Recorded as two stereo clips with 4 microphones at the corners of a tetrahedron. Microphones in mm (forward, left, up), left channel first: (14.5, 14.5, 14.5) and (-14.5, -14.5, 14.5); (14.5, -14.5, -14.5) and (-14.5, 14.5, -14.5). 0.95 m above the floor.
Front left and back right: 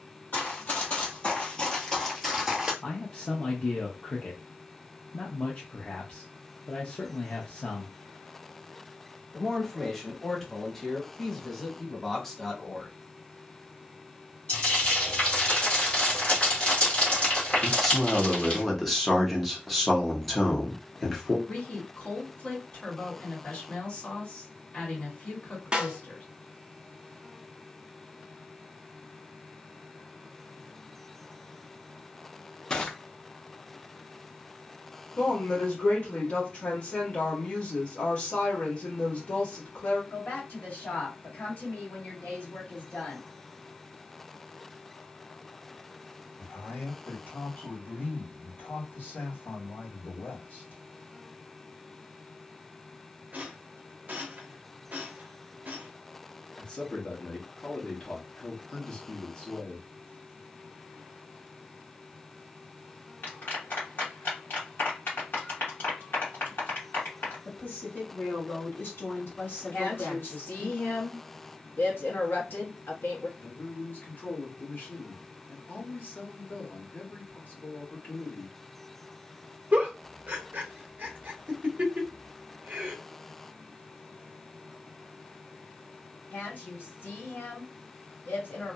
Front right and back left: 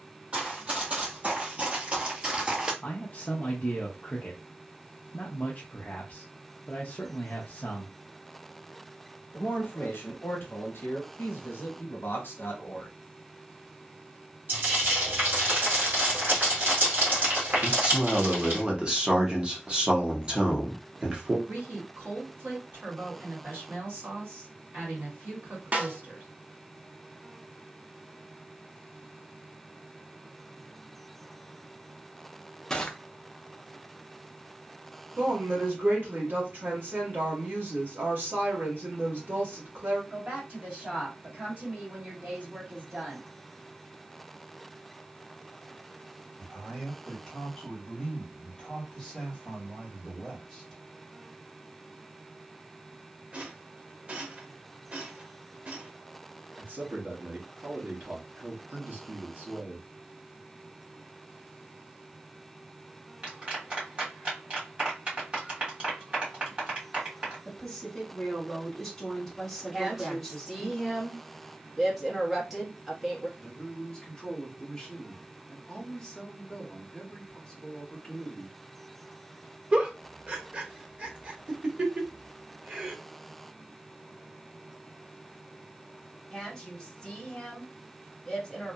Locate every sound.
0.3 s running footsteps: 80° left, 1.8 m; by 2.7 s 175° left, 1.0 m
2.8 s a man speaking: 5° right, 0.6 m
9.3 s a man speaking: 35° right, 1.1 m
14.5 s frying: 95° left, 1.5 m
17.6 s a man speaking: 130° left, 0.8 m
21.5 s a woman speaking: 105° left, 1.9 m
25.7 s a snare drum: 170° left, 0.6 m
32.7 s crushing: 5° left, 0.5 m
35.2 s a woman speaking: 100° left, 1.6 m
40.1 s a woman speaking: 80° left, 1.9 m
46.4 s a man speaking: 45° left, 1.5 m
53.3 s a rattle: 175° right, 0.8 m
56.6 s a man speaking: 110° left, 1.1 m
63.2 s a clap: 75° left, 1.8 m
67.5 s a woman speaking: 35° left, 1.8 m
69.7 s a woman speaking: 50° left, 1.1 m
73.4 s a man speaking: 25° left, 1.3 m
79.7 s a giggle: 175° right, 0.7 m
86.3 s a woman speaking: 30° left, 1.5 m